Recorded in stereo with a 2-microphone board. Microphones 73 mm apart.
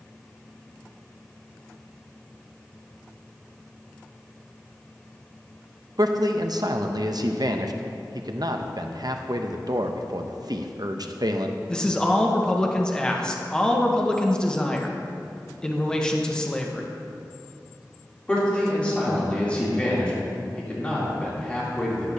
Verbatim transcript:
Swiftly and silently as he vanished, he could not have been halfway to the door before the thief urged Phelan. This is all Republicans ask, all Republicans desire, in relation to slavery. Swiftly and silently as he vanished, he could not have been halfway to the door.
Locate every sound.
6.0 s a man speaking: 65° right (ahead or behind), 0.6 m
11.7 s a man speaking: 10° left (ahead or behind), 1.0 m
18.3 s a man speaking: 15° left (ahead or behind), 3 m